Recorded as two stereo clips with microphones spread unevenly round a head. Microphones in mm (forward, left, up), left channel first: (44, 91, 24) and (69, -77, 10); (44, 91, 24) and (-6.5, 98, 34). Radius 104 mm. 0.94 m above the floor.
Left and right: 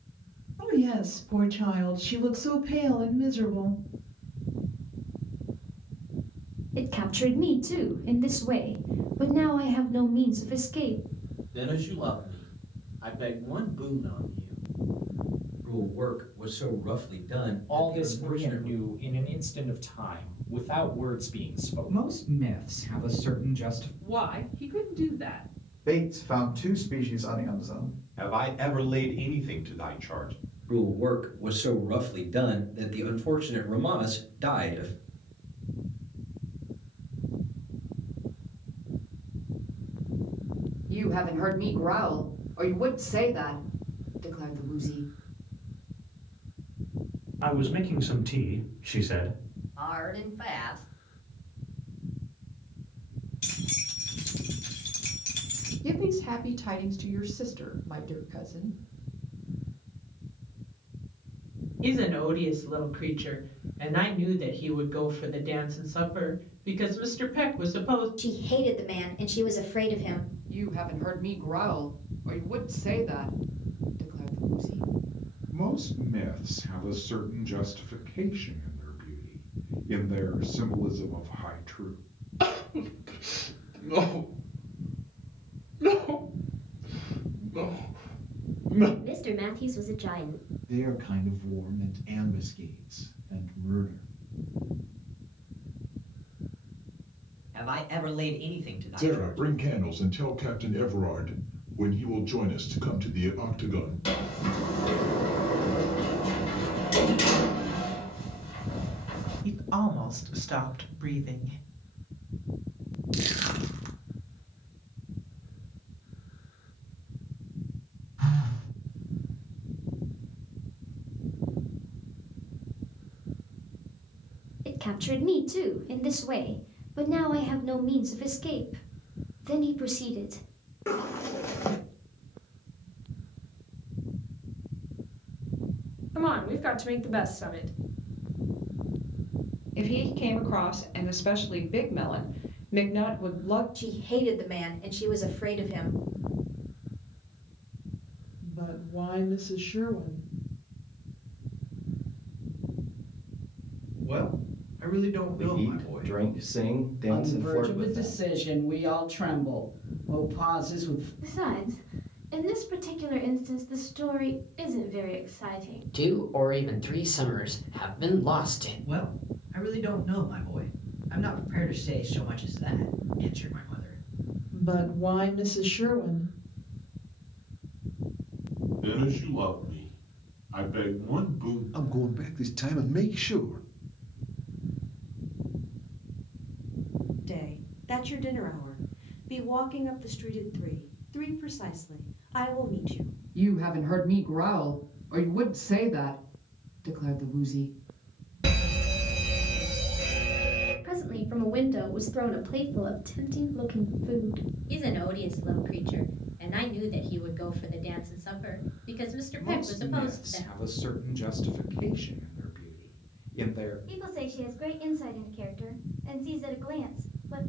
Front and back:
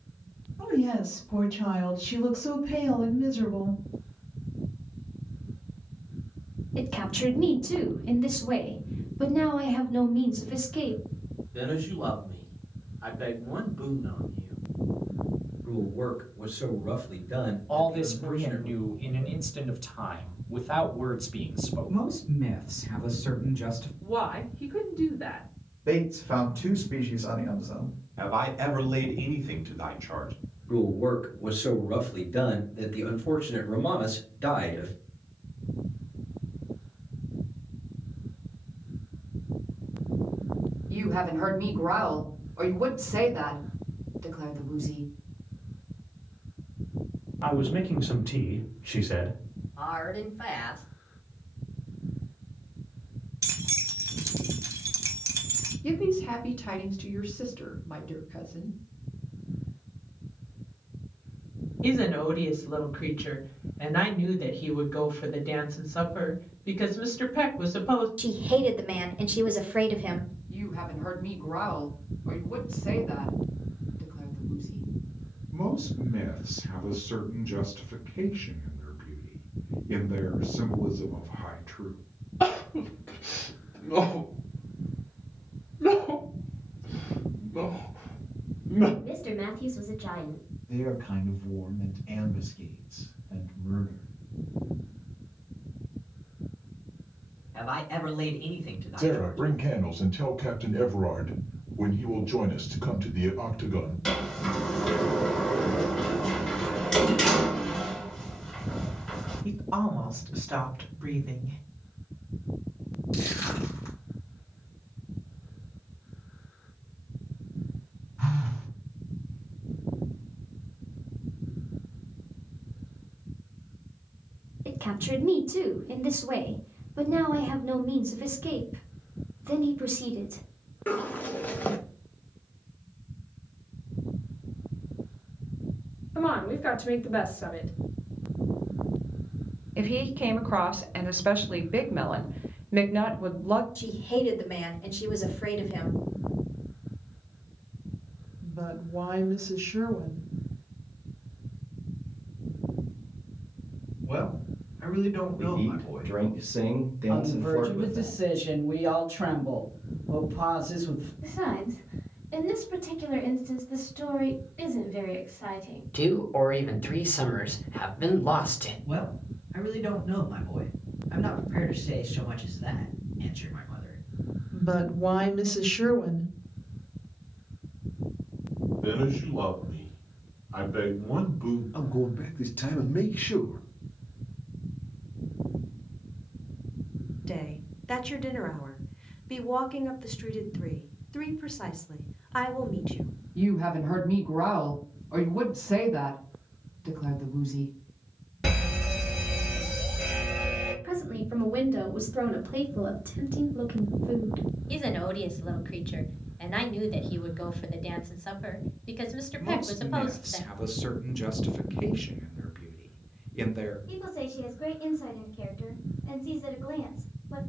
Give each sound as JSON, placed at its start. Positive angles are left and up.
{"t": 0.6, "sound": "a woman speaking", "azimuth_deg": -90, "distance_m": 1.1}
{"t": 6.8, "sound": "a woman speaking", "azimuth_deg": -50, "distance_m": 0.7}
{"t": 11.5, "sound": "a man speaking", "azimuth_deg": -115, "distance_m": 1.1}
{"t": 15.7, "sound": "a man speaking", "azimuth_deg": -25, "distance_m": 1.5}
{"t": 17.7, "sound": "a man speaking", "azimuth_deg": 65, "distance_m": 1.2}
{"t": 21.9, "sound": "a man speaking", "azimuth_deg": -95, "distance_m": 1.8}
{"t": 24.0, "sound": "a woman speaking", "azimuth_deg": -60, "distance_m": 1.2}
{"t": 25.9, "sound": "a man speaking", "azimuth_deg": -150, "distance_m": 1.0}
{"t": 28.2, "sound": "a man speaking", "azimuth_deg": -175, "distance_m": 0.8}
{"t": 30.7, "sound": "a man speaking", "azimuth_deg": -45, "distance_m": 1.1}
{"t": 40.9, "sound": "a woman speaking", "azimuth_deg": -155, "distance_m": 0.7}
{"t": 47.4, "sound": "a man speaking", "azimuth_deg": -60, "distance_m": 1.3}
{"t": 49.8, "sound": "a woman speaking", "azimuth_deg": 10, "distance_m": 1.1}
{"t": 53.4, "sound": "keys jangling", "azimuth_deg": 155, "distance_m": 0.6}
{"t": 55.8, "sound": "a woman speaking", "azimuth_deg": -30, "distance_m": 0.8}
{"t": 61.8, "sound": "a woman speaking", "azimuth_deg": -45, "distance_m": 1.6}
{"t": 68.2, "sound": "a woman speaking", "azimuth_deg": 110, "distance_m": 0.6}
{"t": 70.5, "sound": "a woman speaking", "azimuth_deg": -60, "distance_m": 0.7}
{"t": 75.5, "sound": "a man speaking", "azimuth_deg": -145, "distance_m": 0.6}
{"t": 82.4, "sound": "crying", "azimuth_deg": -75, "distance_m": 1.0}
{"t": 89.0, "sound": "a woman speaking", "azimuth_deg": -80, "distance_m": 0.8}
{"t": 90.7, "sound": "a man speaking", "azimuth_deg": -80, "distance_m": 0.7}
{"t": 97.5, "sound": "a man speaking", "azimuth_deg": -45, "distance_m": 1.1}
{"t": 99.0, "sound": "a man speaking", "azimuth_deg": -100, "distance_m": 1.6}
{"t": 104.0, "sound": "a sliding door", "azimuth_deg": 55, "distance_m": 1.1}
{"t": 109.4, "sound": "a woman speaking", "azimuth_deg": -105, "distance_m": 0.8}
{"t": 113.1, "sound": "crushing", "azimuth_deg": -40, "distance_m": 0.5}
{"t": 118.2, "sound": "a phone buzzing", "azimuth_deg": -95, "distance_m": 1.6}
{"t": 124.7, "sound": "a woman speaking", "azimuth_deg": -160, "distance_m": 0.5}
{"t": 130.9, "sound": "a bird", "azimuth_deg": 20, "distance_m": 0.5}
{"t": 136.2, "sound": "a woman speaking", "azimuth_deg": 5, "distance_m": 0.9}
{"t": 139.8, "sound": "a woman speaking", "azimuth_deg": 125, "distance_m": 0.6}
{"t": 143.8, "sound": "a woman speaking", "azimuth_deg": 10, "distance_m": 0.8}
{"t": 148.4, "sound": "a woman speaking", "azimuth_deg": 155, "distance_m": 0.7}
{"t": 154.1, "sound": "a man speaking", "azimuth_deg": -35, "distance_m": 1.5}
{"t": 155.4, "sound": "a man speaking", "azimuth_deg": -165, "distance_m": 0.7}
{"t": 157.1, "sound": "a woman speaking", "azimuth_deg": -155, "distance_m": 1.1}
{"t": 161.2, "sound": "a woman speaking", "azimuth_deg": -55, "distance_m": 1.5}
{"t": 165.9, "sound": "a man speaking", "azimuth_deg": 35, "distance_m": 0.8}
{"t": 168.8, "sound": "a man speaking", "azimuth_deg": -100, "distance_m": 1.5}
{"t": 174.5, "sound": "a woman speaking", "azimuth_deg": 55, "distance_m": 0.6}
{"t": 178.8, "sound": "a man speaking", "azimuth_deg": -115, "distance_m": 1.3}
{"t": 181.7, "sound": "a man speaking", "azimuth_deg": 5, "distance_m": 0.6}
{"t": 187.3, "sound": "a woman speaking", "azimuth_deg": 55, "distance_m": 0.7}
{"t": 193.3, "sound": "a woman speaking", "azimuth_deg": -95, "distance_m": 1.9}
{"t": 198.4, "sound": "a fire alarm", "azimuth_deg": -85, "distance_m": 1.3}
{"t": 200.8, "sound": "a woman speaking", "azimuth_deg": -150, "distance_m": 0.6}
{"t": 204.7, "sound": "a woman speaking", "azimuth_deg": 60, "distance_m": 0.9}
{"t": 209.4, "sound": "a man speaking", "azimuth_deg": 55, "distance_m": 0.6}
{"t": 213.9, "sound": "a woman speaking", "azimuth_deg": -25, "distance_m": 1.2}